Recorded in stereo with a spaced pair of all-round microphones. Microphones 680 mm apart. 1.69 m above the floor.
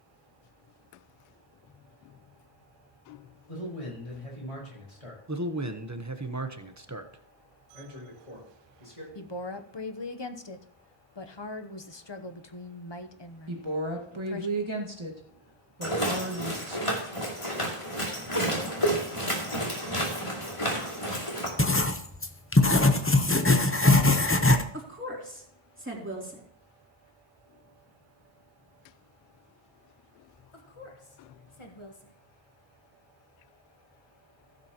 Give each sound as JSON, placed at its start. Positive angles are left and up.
{"t": 3.5, "sound": "a man speaking", "side_deg": 50, "distance_m": 5.0}
{"t": 5.3, "sound": "a man speaking", "side_deg": -25, "distance_m": 1.0}
{"t": 7.7, "sound": "a man speaking", "side_deg": 55, "distance_m": 5.5}
{"t": 9.2, "sound": "a woman speaking", "side_deg": 40, "distance_m": 0.9}
{"t": 13.5, "sound": "a woman speaking", "side_deg": -45, "distance_m": 1.9}
{"t": 15.8, "sound": "a rattle", "side_deg": 45, "distance_m": 2.5}
{"t": 21.6, "sound": "writing", "side_deg": 20, "distance_m": 0.7}
{"t": 24.7, "sound": "a woman speaking", "side_deg": -15, "distance_m": 3.0}
{"t": 30.5, "sound": "a woman speaking", "side_deg": 45, "distance_m": 1.5}